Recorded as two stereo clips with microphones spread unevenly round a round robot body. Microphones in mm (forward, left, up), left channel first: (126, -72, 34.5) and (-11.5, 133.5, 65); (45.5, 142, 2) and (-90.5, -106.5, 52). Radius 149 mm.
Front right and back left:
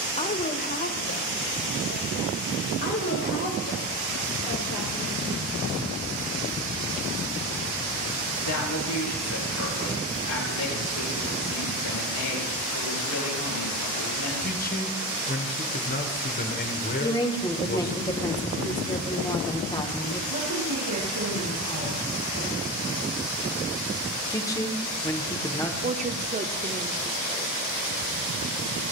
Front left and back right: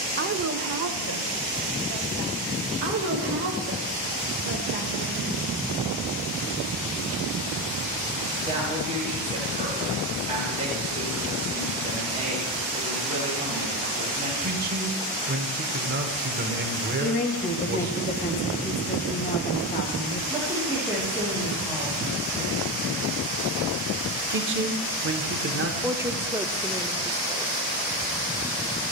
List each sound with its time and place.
0.2 s a woman speaking: 75° right, 0.9 m; by 2.7 s 95° right, 3 m
2.8 s a woman speaking: 75° right, 1.7 m
8.4 s a woman speaking: 45° right, 7.5 m
14.4 s a man speaking: 65° right, 1.5 m
17.0 s a woman speaking: 10° left, 2 m
20.3 s a woman speaking: 150° left, 5 m
24.3 s a man speaking: 105° right, 1.4 m
25.8 s a woman speaking: 145° left, 0.9 m